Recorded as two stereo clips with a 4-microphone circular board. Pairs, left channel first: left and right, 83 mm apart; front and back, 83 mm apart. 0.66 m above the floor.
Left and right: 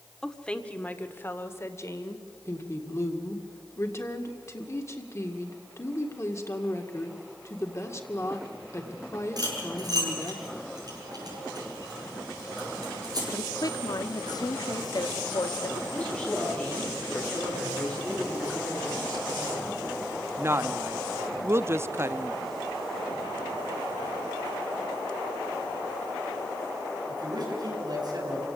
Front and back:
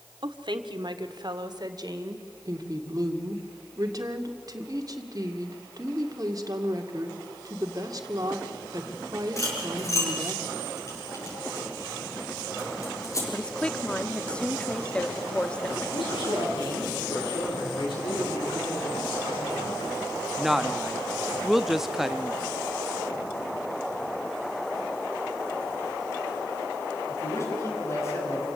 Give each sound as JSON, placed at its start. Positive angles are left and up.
{"t": 0.2, "sound": "a woman speaking", "azimuth_deg": 175, "distance_m": 1.5}
{"t": 2.5, "sound": "a woman speaking", "azimuth_deg": 140, "distance_m": 2.0}
{"t": 9.4, "sound": "cutlery clinking", "azimuth_deg": -50, "distance_m": 7.5}
{"t": 13.3, "sound": "a woman speaking", "azimuth_deg": 75, "distance_m": 1.0}
{"t": 15.9, "sound": "a man speaking", "azimuth_deg": 15, "distance_m": 10.0}
{"t": 20.4, "sound": "a woman speaking", "azimuth_deg": -95, "distance_m": 0.6}
{"t": 27.1, "sound": "a man speaking", "azimuth_deg": -55, "distance_m": 7.5}